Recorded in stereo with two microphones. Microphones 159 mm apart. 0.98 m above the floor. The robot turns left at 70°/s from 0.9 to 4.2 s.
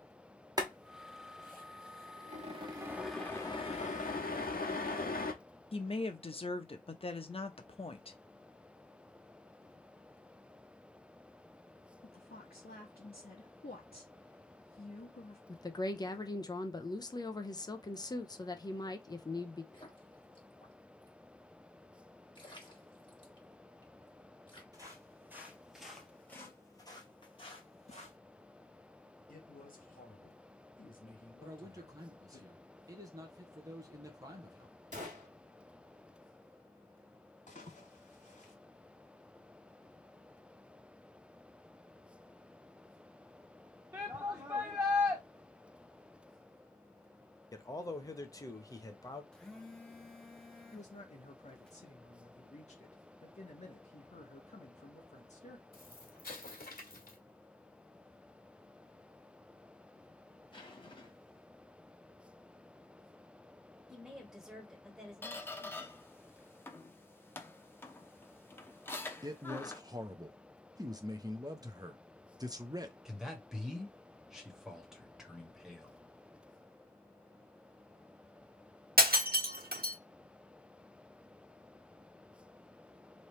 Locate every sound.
0.6 s boiling: 25° right (ahead or behind), 1.2 m; by 5.3 s 70° left (ahead or behind), 1.2 m
5.7 s a woman speaking: 35° left (ahead or behind), 0.7 m
12.0 s a woman speaking: 80° left, 1.1 m
15.5 s a woman speaking: 25° left (ahead or behind), 0.6 m
19.7 s a splash: 30° left (ahead or behind), 1.5 m
24.7 s footsteps: 25° right (ahead or behind), 1.6 m; by 28.2 s 50° left (ahead or behind), 1.8 m
29.3 s a man speaking: 65° left (ahead or behind), 1.6 m
31.4 s a man speaking: 25° right (ahead or behind), 0.9 m
34.9 s a gunshot: 50° right (ahead or behind), 1.5 m
37.5 s a splash: 55° left (ahead or behind), 1.5 m
43.9 s a shout: 20° right (ahead or behind), 0.8 m
47.5 s a man speaking: 20° left (ahead or behind), 0.9 m
49.3 s a phone buzzing: 5° left (ahead or behind), 0.8 m
50.7 s a man speaking: 45° left (ahead or behind), 1.1 m
55.7 s an explosion: 70° left (ahead or behind), 1.4 m
60.5 s a zipper: 30° left (ahead or behind), 1.2 m
63.9 s a woman speaking: centre (ahead or behind), 1.5 m
65.2 s a squeak: 15° left (ahead or behind), 0.7 m
69.2 s a man speaking: 25° right (ahead or behind), 0.7 m
73.0 s a man speaking: 5° right (ahead or behind), 1.4 m
79.0 s breaking glass: 75° right (ahead or behind), 1.2 m